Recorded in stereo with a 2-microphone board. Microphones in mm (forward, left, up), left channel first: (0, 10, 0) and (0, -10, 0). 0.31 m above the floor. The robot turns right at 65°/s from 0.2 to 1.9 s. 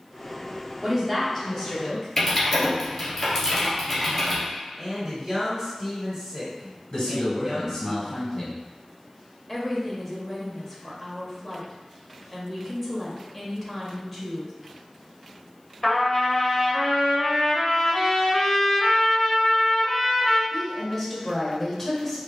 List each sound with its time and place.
0.8 s a woman speaking: 15° right, 2.0 m; by 2.1 s 55° left, 2.0 m
2.2 s typing on a keyboard: 25° left (ahead or behind), 1.9 m
4.8 s a man speaking: 25° right (ahead or behind), 1.6 m
6.9 s a man speaking: 45° left (ahead or behind), 1.3 m
9.5 s a woman speaking: 5° left (ahead or behind), 1.1 m
15.8 s a trumpet: 25° left (ahead or behind), 1.0 m
20.5 s a woman speaking: 5° left (ahead or behind), 1.0 m